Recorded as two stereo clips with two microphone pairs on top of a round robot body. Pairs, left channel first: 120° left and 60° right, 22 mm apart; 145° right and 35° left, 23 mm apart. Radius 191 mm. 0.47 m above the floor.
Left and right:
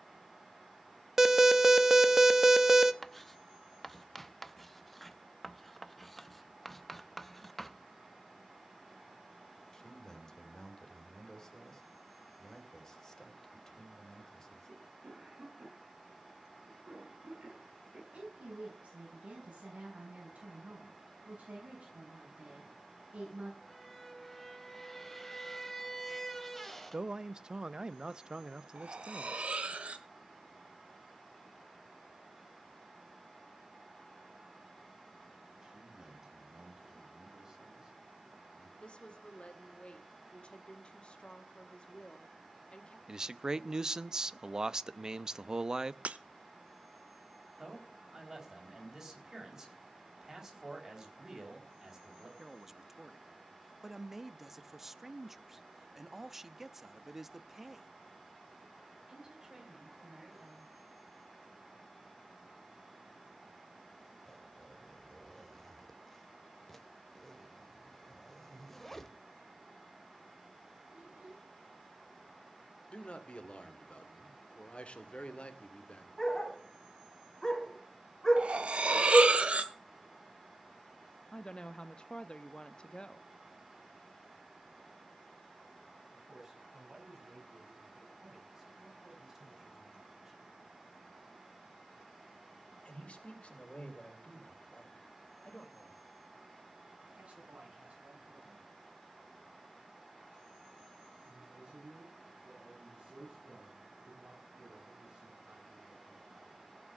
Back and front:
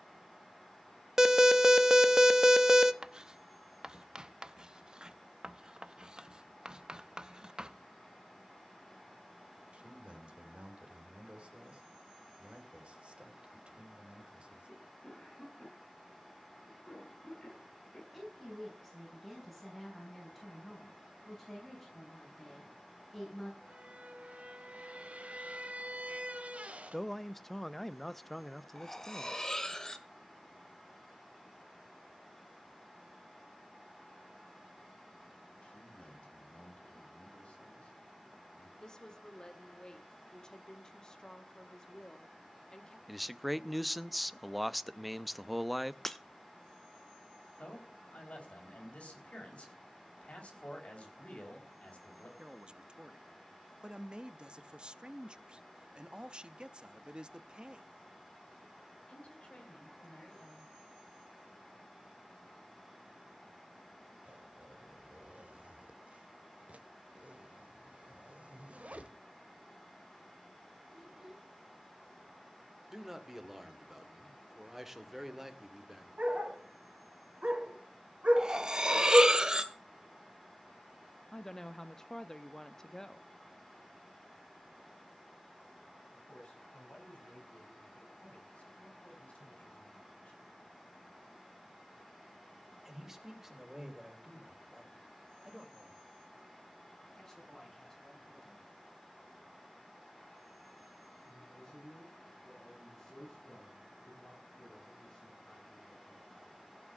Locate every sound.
1.2 s an alarm: 5° right, 1.5 m
3.0 s writing: 40° left, 1.0 m
9.7 s a man speaking: 55° left, 3.5 m
14.7 s a cough: 90° right, 6.5 m
18.1 s a woman speaking: 80° right, 5.5 m
23.6 s a squeak: 40° left, 1.7 m
26.9 s a man speaking: 70° right, 0.7 m
28.8 s cutlery clinking: 85° right, 1.5 m
35.6 s a man speaking: 120° right, 4.5 m
38.8 s a woman speaking: 150° left, 2 m
43.1 s a man speaking: 50° right, 0.9 m
46.0 s breaking glass: 75° right, 0.6 m
47.6 s a man speaking: 125° right, 4.5 m
52.4 s a man speaking: 15° left, 1.0 m
59.1 s a woman speaking: 125° right, 5.5 m
64.2 s a zipper: 40° left, 1.3 m
70.9 s a child speaking: 55° right, 4.5 m
72.9 s a man speaking: 100° left, 2.5 m
76.2 s a dog barking: 50° left, 3 m
78.4 s cutlery clinking: 30° right, 1.8 m
81.3 s a woman speaking: 140° left, 0.8 m
86.1 s a man speaking: 130° right, 5 m
92.8 s a man speaking: 95° left, 3.5 m
97.2 s a man speaking: 80° right, 5 m
101.2 s a man speaking: 85° right, 8 m